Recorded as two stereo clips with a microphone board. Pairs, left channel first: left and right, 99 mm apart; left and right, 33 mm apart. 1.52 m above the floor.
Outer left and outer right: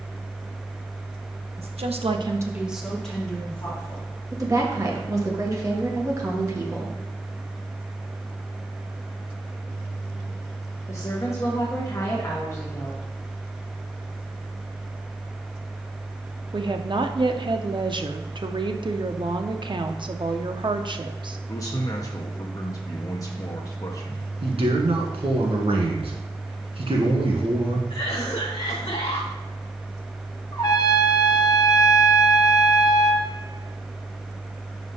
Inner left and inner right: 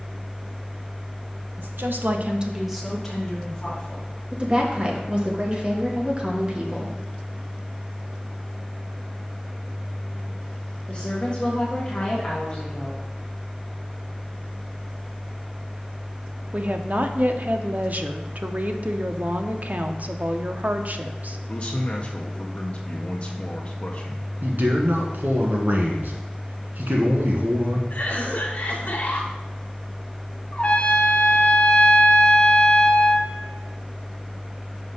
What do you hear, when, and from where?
1.6 s a woman speaking: 70° right (ahead or behind), 1.1 m; by 4.1 s 20° left (ahead or behind), 3 m
4.3 s a woman speaking: 35° right (ahead or behind), 1.4 m
10.9 s a woman speaking: 30° left (ahead or behind), 1.1 m
16.5 s a woman speaking: 55° right (ahead or behind), 0.5 m
21.5 s a man speaking: 35° left (ahead or behind), 0.7 m
24.4 s a man speaking: 70° right (ahead or behind), 1.6 m
27.9 s a cough: 80° left, 1.0 m
30.5 s a trumpet: 45° left (ahead or behind), 1.0 m